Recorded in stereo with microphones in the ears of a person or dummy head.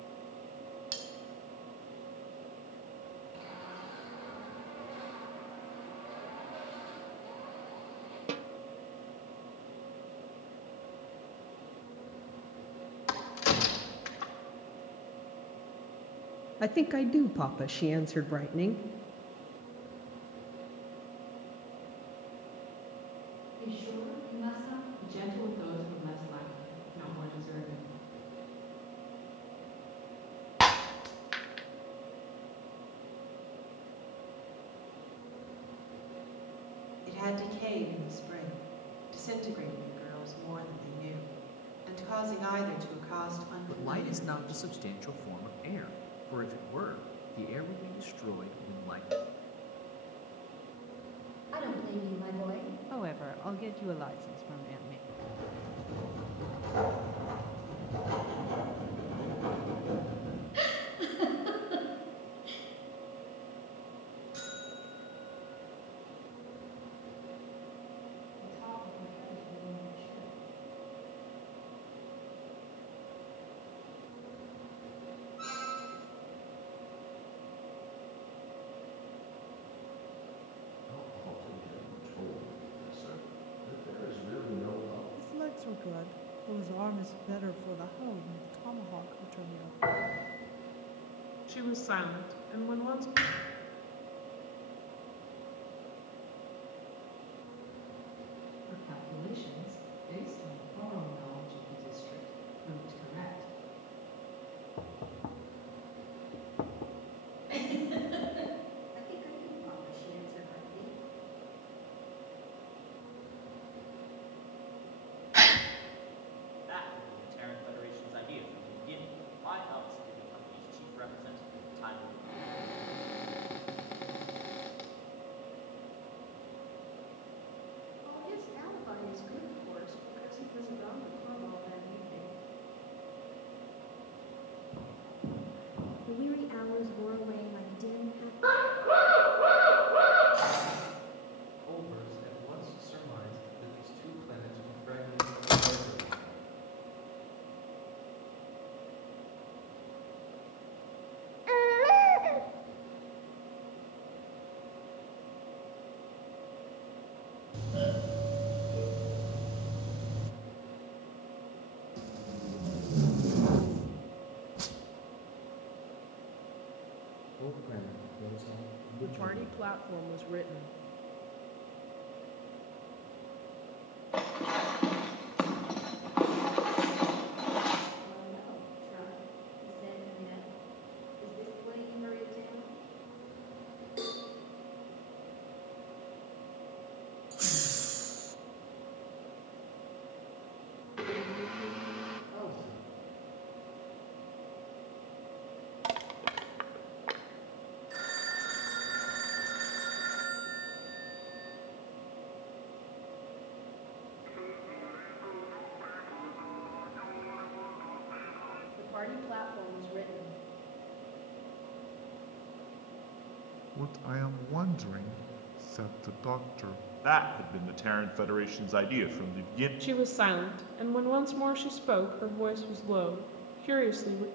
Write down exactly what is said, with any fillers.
I think I do, Papa, she answered, brightening. Be sure, Inessa? Be gentle with those who are less likely, if not more deserving. It had decayed in the spring, disintegrating the girls more than they knew, and causing either to accost unfamiliar. But light is not the substantial form of air, for if it were, the air would be destroyed when light. I don't blame you, my boy. However, I'll get you a license from Aunt May. The top of my head is below my chin. How often have you told me, Tessa, that there is really no love? His legs are good, though his arm is better for the hoe than the tomahawk, Antonio. She was silent, and when once... Her calculations, based on thorough knowledge of the district, proved correct. I think I do, Papa, she answered brightly. That had been the Terran Federation's idea from the beginning. Why else did the company's chief representative, Tyler... Oh, his alibi is good, of course, because he was around the club all that evening. The weary hours wore away like dim, happy... Olbers at once surmised that these two planets were fragments of a larger body. The party platform was written. Well, well, Truck, he said in her head. Is this the way you hurry to town? Elsa. The party platform was written. What I am wondering, said the doctor. That had been the Terran Federation's idea from the beginning. She was silent, and when once more she spoke, her voice was low, curiously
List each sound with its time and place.
0.9 s cutlery clinking: 75° right (ahead or behind), 1.3 m
3.3 s a zipper: 30° right (ahead or behind), 3 m
8.3 s a snare drum: 30° right (ahead or behind), 0.6 m
13.1 s a crack: 75° left (ahead or behind), 1.7 m
16.6 s a woman speaking: centre (ahead or behind), 0.5 m
23.6 s a woman speaking: 30° right (ahead or behind), 3.5 m
25.0 s a woman speaking: 80° right, 3 m
30.6 s breaking glass: centre (ahead or behind), 0.5 m
37.1 s a woman speaking: 85° right, 3 m
43.7 s a man speaking: 70° left (ahead or behind), 1.1 m
49.1 s a cowbell: 5° right (ahead or behind), 0.8 m
51.5 s a woman speaking: 20° right (ahead or behind), 4.5 m
52.9 s a woman speaking: centre (ahead or behind), 0.7 m
55.1 s writing: 55° right (ahead or behind), 4 m
60.5 s a giggle: 30° right (ahead or behind), 3 m
64.3 s a buzzer: 75° right (ahead or behind), 8 m
68.4 s a woman speaking: 40° right (ahead or behind), 7 m
75.4 s a squeak: 5° left (ahead or behind), 1.5 m
80.9 s a man speaking: 60° right (ahead or behind), 7.5 m
85.2 s a woman speaking: 45° right (ahead or behind), 0.7 m
89.8 s a piano: 20° left (ahead or behind), 2.5 m
91.5 s a woman speaking: 60° left (ahead or behind), 1.3 m
93.2 s hammering: 60° right (ahead or behind), 2.5 m
98.7 s a woman speaking: 80° right, 9.5 m
104.8 s knocking: 55° left (ahead or behind), 0.7 m
107.5 s a giggle: 70° right (ahead or behind), 5.5 m
108.9 s a woman speaking: 55° right (ahead or behind), 4.5 m
115.3 s a gasp: 15° right (ahead or behind), 0.7 m
116.7 s a man speaking: 80° right, 3 m
122.2 s a cupboard door: 15° left (ahead or behind), 0.8 m
128.1 s a woman speaking: 80° right, 3.5 m
134.7 s footsteps: 50° right (ahead or behind), 1.9 m; by 136.0 s 70° right (ahead or behind), 3 m
136.1 s a woman speaking: 70° left (ahead or behind), 1.7 m
138.4 s a scream: 50° right (ahead or behind), 4.5 m
140.3 s a drawer: 30° right (ahead or behind), 5.5 m
141.7 s a man speaking: 65° right (ahead or behind), 3.5 m
145.2 s a crack: 20° left (ahead or behind), 0.6 m
151.5 s a baby crying: 40° right (ahead or behind), 0.5 m
157.5 s a doorbell: 25° right (ahead or behind), 0.7 m
162.0 s tape being pulled: 80° right, 0.9 m
167.4 s a man speaking: 40° left (ahead or behind), 1.4 m
169.0 s a woman speaking: 45° right (ahead or behind), 0.7 m
174.1 s dishes clattering: 5° left (ahead or behind), 1.4 m
178.0 s a woman speaking: 55° right (ahead or behind), 4.5 m
184.0 s a cowbell: 40° right (ahead or behind), 4 m
187.3 s laughter: 60° right (ahead or behind), 0.7 m
191.0 s a blender: 5° right (ahead or behind), 1.3 m
192.3 s a man speaking: 30° right (ahead or behind), 3 m
195.8 s crushing: 35° right (ahead or behind), 0.6 m
197.9 s a phone ringing: 55° right (ahead or behind), 1.2 m
204.3 s singing: 80° right, 1.7 m
208.8 s a woman speaking: 40° right (ahead or behind), 2.5 m
213.8 s a man speaking: 70° right (ahead or behind), 0.7 m
217.0 s a man speaking: 80° right, 0.9 m
219.8 s a woman speaking: 35° right (ahead or behind), 0.8 m